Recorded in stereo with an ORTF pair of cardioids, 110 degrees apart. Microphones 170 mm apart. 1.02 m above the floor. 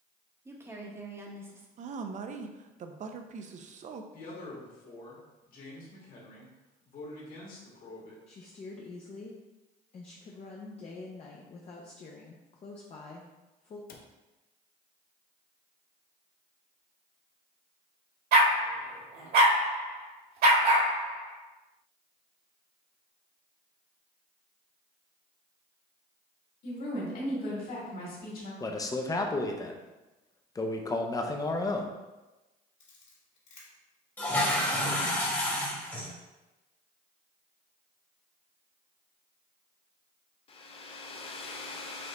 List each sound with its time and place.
0.5 s a woman speaking: 15° right, 0.9 m
1.8 s a woman speaking: 45° right, 0.5 m
4.1 s a man speaking: 55° left, 1.9 m
8.3 s a woman speaking: 40° left, 0.6 m
13.9 s a cupboard door: 60° left, 0.7 m
18.3 s a dog barking: 70° right, 1.6 m
26.6 s a woman speaking: 60° left, 2 m
28.6 s a man speaking: 20° left, 0.6 m
32.8 s a camera shutter: 45° left, 2 m
34.2 s a toilet flushing: 10° left, 1.3 m
40.5 s a hair dryer: 35° left, 0.6 m